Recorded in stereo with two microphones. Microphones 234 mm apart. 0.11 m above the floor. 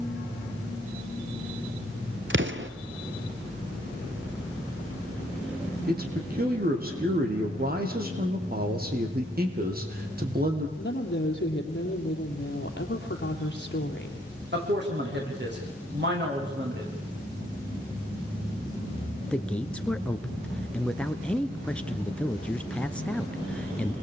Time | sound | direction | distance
2.3 | an explosion | 55° right (ahead or behind) | 1.3 m
5.9 | a man speaking | 40° right (ahead or behind) | 4 m
10.8 | a woman speaking | 50° left (ahead or behind) | 3 m
14.5 | a man speaking | 50° right (ahead or behind) | 7.5 m
19.2 | a man speaking | 5° left (ahead or behind) | 1.3 m